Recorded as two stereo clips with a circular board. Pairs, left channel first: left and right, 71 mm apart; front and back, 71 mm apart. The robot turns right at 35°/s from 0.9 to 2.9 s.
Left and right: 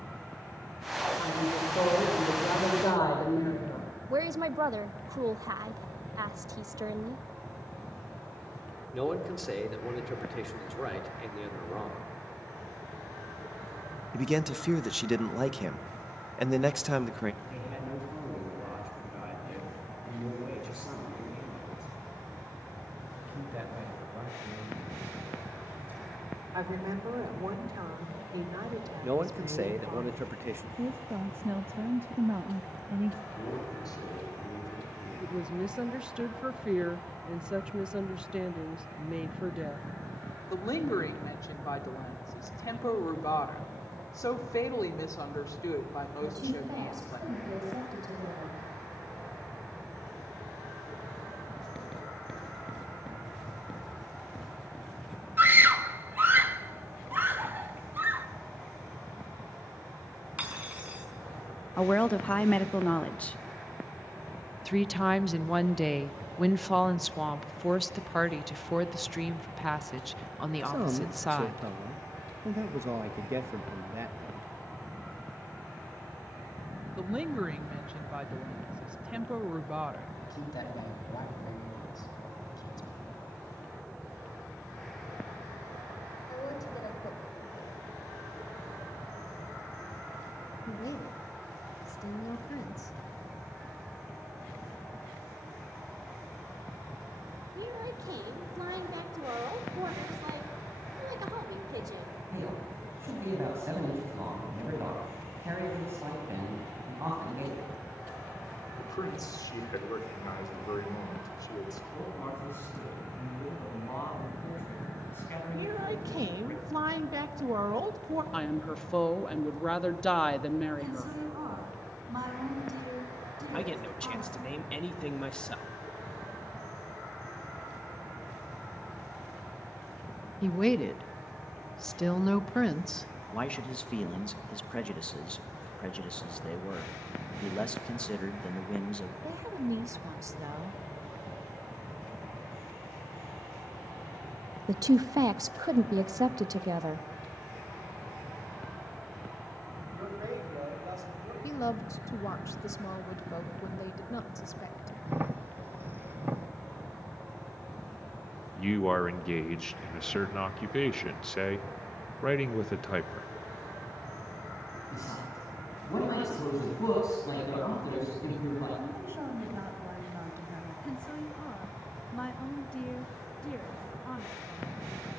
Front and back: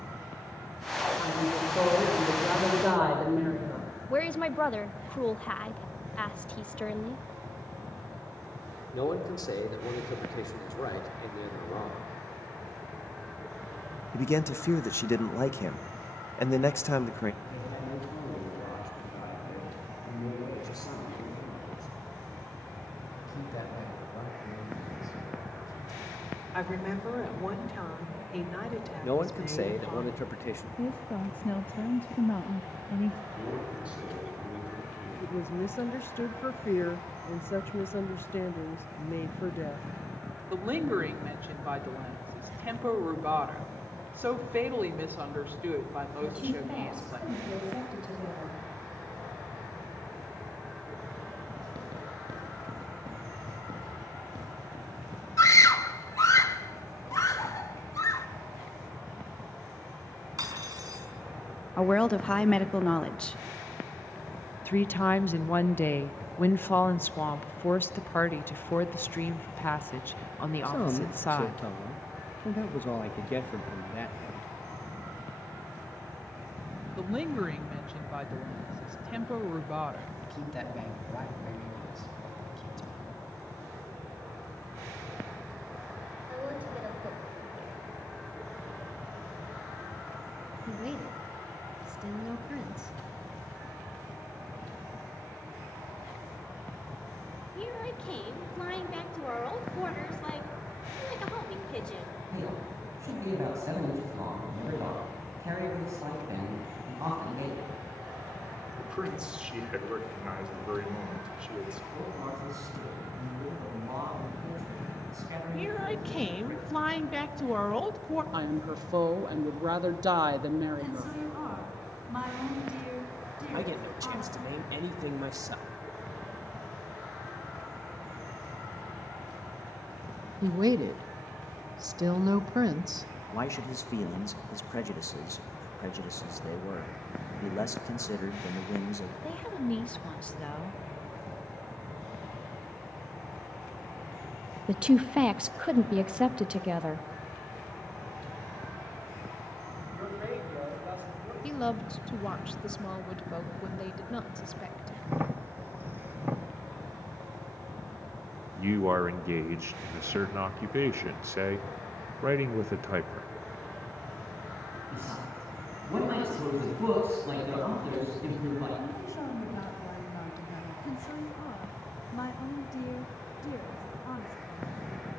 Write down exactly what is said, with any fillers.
I am the sword and would rather die than marry her. Where is my brother, cruel hag? Asked he sternly. No one can say that one interpretation is right and the other wrong. He began to fear that she didn't like him, and the next time the crane had no time to watch and guide him in your way to something you keep that way for life. I remember at one time a night attack. No one can say that one interpretation. His thoughts now turned to the mountain, and he it was misunderstood for fear, and such misunderstandings made for death. The lingering mentioned by Delence is tempo rubato, so fatally misunderstood by most Chopin players. A world of high medical knowledge. Three times in one day, Windfall and Swamp forced the party to ford the stream for passage on the opposite Some, side. Said Tom, and that was all I could get from him that night. The lingering mentioned by Delence is tempo rubato. Keep that back black radio. I want to get a book from here. He waited. Still no prince. Here I came, flying back to our old quarters like, like a homing pigeon. Pale, should be about seven inches long, never dark, carried with a slight bend, and often gay. The prince she had recognized the very moment she had old Martha stood in the middle of a mob of courtiers, scattering. Here I came, flying back to our old court. I am her foe and would rather die than marry her. And so you are, my own dear, dear. I get no chance to name anything myself. He waited. Still no prince. Why should his feelings, his prejudices, if prejudices they were, be less considered than the whims of... They had a niece once, though. The two facts couldn't be accepted together. Your radio doesn't work. He loved to watch the small wood folk when they did not suspect it. You are engaged in a certain occupation, say, writing with a typewriter. Besides, one might suppose that books, like their authors, improve by... Even Sean would not run Monte Carlo. And so you are, my own dear, dearest, honest fellow.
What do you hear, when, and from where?
1.2 s a woman speaking: 50° left, 4.5 m; by 3.9 s 110° left, 4.5 m
4.1 s a woman speaking: 70° right, 0.6 m
8.9 s a man speaking: 5° left, 3 m
14.1 s a man speaking: 5° right, 0.7 m
17.4 s a man speaking: 5° right, 7.5 m
23.1 s a man speaking: 25° right, 5 m
26.5 s a woman speaking: 85° right, 3 m
29.0 s a man speaking: 45° right, 0.8 m
30.8 s a woman speaking: 50° right, 0.6 m
33.3 s a man speaking: 110° left, 10 m
35.2 s a woman speaking: 20° right, 0.6 m
40.5 s a woman speaking: 120° left, 2 m
46.2 s a woman speaking: 105° right, 5.5 m
51.6 s writing: straight behind, 6.5 m
55.4 s a scream: 35° right, 1.5 m
60.4 s cutlery clinking: 155° right, 5 m
61.8 s a woman speaking: 55° left, 0.6 m
64.7 s a woman speaking: 5° left, 0.8 m
70.7 s a man speaking: 55° right, 1.2 m
77.0 s a woman speaking: 130° right, 0.5 m
80.2 s a man speaking: 85° left, 6 m
86.3 s a woman speaking: 110° left, 4.5 m
90.7 s a woman speaking: 105° left, 1.6 m
97.5 s a woman speaking: 75° right, 3.5 m
102.3 s a man speaking: 140° right, 5 m
108.8 s a man speaking: 105° left, 3.5 m
111.9 s a man speaking: 145° left, 8.5 m
115.5 s a woman speaking: 85° right, 1.4 m
118.3 s a woman speaking: 170° left, 1.0 m
120.8 s a woman speaking: 105° right, 7 m
123.5 s a man speaking: 165° left, 1.3 m
130.4 s a woman speaking: 175° left, 0.8 m
133.3 s a man speaking: 20° left, 1.3 m
139.2 s a woman speaking: 65° right, 1.3 m
144.7 s a woman speaking: 105° right, 0.9 m
149.9 s a man speaking: 115° right, 4.5 m
151.4 s a woman speaking: 75° left, 1.2 m
155.1 s a crack: 135° right, 0.7 m
158.6 s a man speaking: 170° left, 0.9 m
164.9 s a man speaking: 125° left, 9 m
168.8 s a woman speaking: 40° right, 5 m
170.8 s a woman speaking: 20° left, 1.4 m